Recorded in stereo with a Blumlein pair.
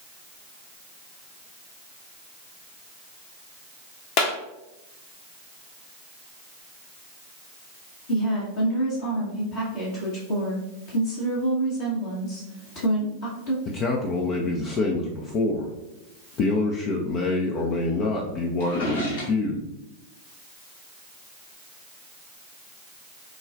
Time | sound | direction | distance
4.2 | a clap | 40° left | 1.1 m
8.1 | a woman speaking | 50° left | 1.3 m
13.7 | a man speaking | 35° left | 0.6 m
18.6 | a drawer | 60° left | 1.8 m